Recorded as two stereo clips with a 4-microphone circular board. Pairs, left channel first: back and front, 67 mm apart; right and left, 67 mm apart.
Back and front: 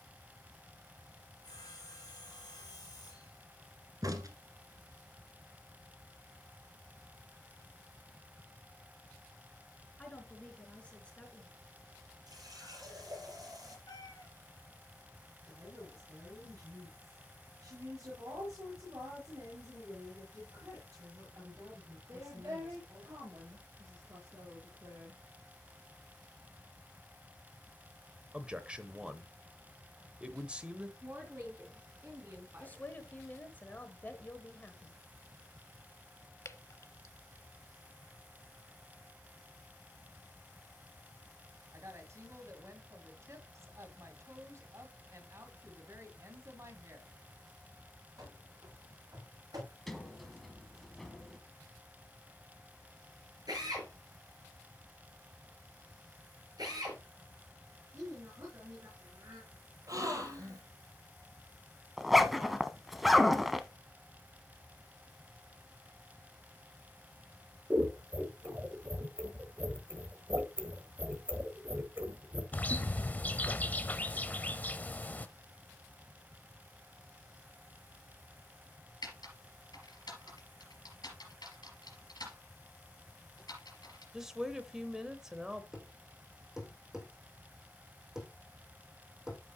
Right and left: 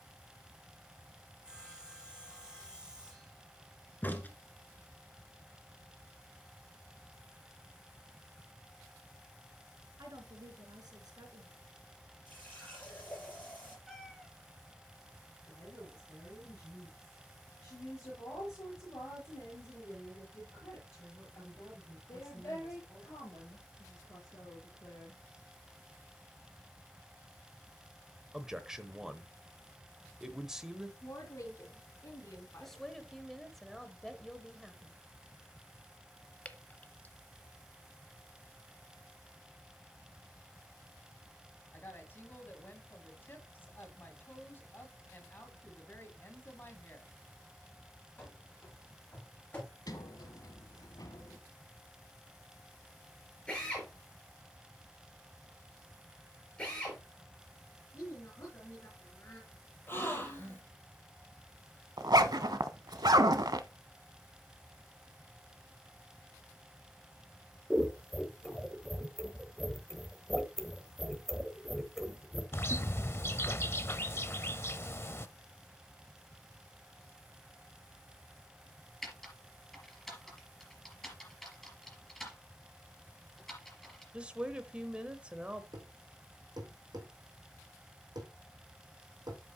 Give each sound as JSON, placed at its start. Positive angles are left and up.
{"t": 1.4, "sound": "sawing", "azimuth_deg": 170, "distance_m": 3.5}
{"t": 4.0, "sound": "a crack", "azimuth_deg": -25, "distance_m": 1.1}
{"t": 10.0, "sound": "a woman speaking", "azimuth_deg": 110, "distance_m": 3.5}
{"t": 12.3, "sound": "a running tap", "azimuth_deg": -25, "distance_m": 5.5}
{"t": 13.9, "sound": "a cat meowing", "azimuth_deg": 180, "distance_m": 3.5}
{"t": 15.4, "sound": "a woman speaking", "azimuth_deg": -40, "distance_m": 7.0}
{"t": 22.1, "sound": "a woman speaking", "azimuth_deg": -45, "distance_m": 5.5}
{"t": 28.3, "sound": "a man speaking", "azimuth_deg": 30, "distance_m": 0.9}
{"t": 31.0, "sound": "a woman speaking", "azimuth_deg": -45, "distance_m": 3.5}
{"t": 32.6, "sound": "a woman speaking", "azimuth_deg": -170, "distance_m": 1.3}
{"t": 36.5, "sound": "dripping", "azimuth_deg": -150, "distance_m": 0.6}
{"t": 41.7, "sound": "a woman speaking", "azimuth_deg": -35, "distance_m": 2.0}
{"t": 48.2, "sound": "running footsteps", "azimuth_deg": -25, "distance_m": 6.5}
{"t": 49.9, "sound": "a sliding door", "azimuth_deg": -90, "distance_m": 1.1}
{"t": 53.5, "sound": "a drill", "azimuth_deg": -15, "distance_m": 6.0}
{"t": 57.9, "sound": "a woman speaking", "azimuth_deg": -35, "distance_m": 4.5}
{"t": 59.9, "sound": "a gasp", "azimuth_deg": -30, "distance_m": 2.5}
{"t": 62.0, "sound": "a zipper", "azimuth_deg": 90, "distance_m": 0.6}
{"t": 67.7, "sound": "scissors", "azimuth_deg": 0, "distance_m": 1.2}
{"t": 72.5, "sound": "a bird", "azimuth_deg": -125, "distance_m": 0.5}
{"t": 79.0, "sound": "typing on a keyboard", "azimuth_deg": -175, "distance_m": 3.5}
{"t": 84.1, "sound": "a woman speaking", "azimuth_deg": 65, "distance_m": 0.9}
{"t": 85.7, "sound": "a thud", "azimuth_deg": 80, "distance_m": 2.5}